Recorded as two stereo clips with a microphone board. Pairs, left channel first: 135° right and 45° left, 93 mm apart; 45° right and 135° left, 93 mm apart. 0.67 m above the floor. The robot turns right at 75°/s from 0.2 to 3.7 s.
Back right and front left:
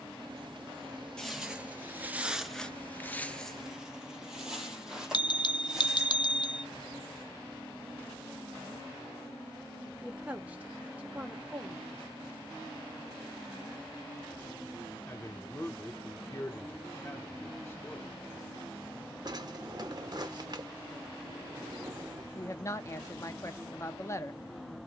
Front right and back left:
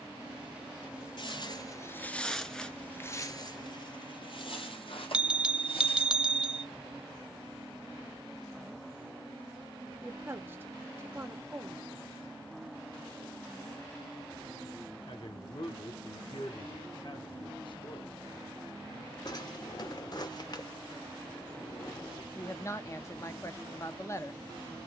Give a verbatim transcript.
Your post took on a form. Having murdered, he peered into the cabin with his torch. You have not answered my question about the letter.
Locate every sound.
1.2 s footsteps: 55° right, 1.0 m; by 6.1 s 40° right, 2.5 m
5.1 s a bell: 145° right, 0.5 m
10.0 s a woman speaking: 105° left, 1.2 m
15.1 s a man speaking: 70° right, 1.3 m
19.2 s a drawer: straight ahead, 0.7 m
22.3 s a woman speaking: 90° right, 0.6 m